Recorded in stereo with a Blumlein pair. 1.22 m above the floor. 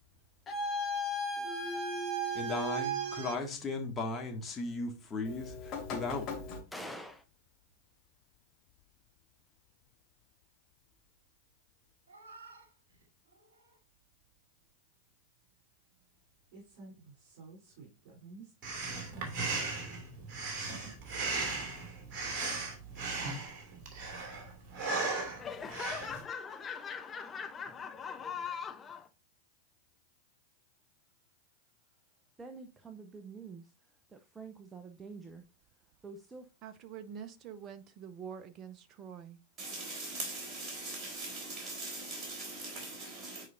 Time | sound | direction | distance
0.5 | a scream | 20° left | 1.9 m
2.4 | a man speaking | 20° left | 1.9 m
5.2 | dripping | 35° left | 2.5 m
6.7 | a gunshot | straight ahead | 0.8 m
12.1 | a cat meowing | 65° right | 1.6 m
16.5 | a woman speaking | 50° right | 3.5 m
18.6 | breathing | 35° right | 2.5 m
25.4 | laughter | 20° left | 0.6 m
32.4 | a woman speaking | 15° right | 0.8 m
36.6 | a woman speaking | 35° right | 0.9 m
39.6 | frying | 25° right | 3.5 m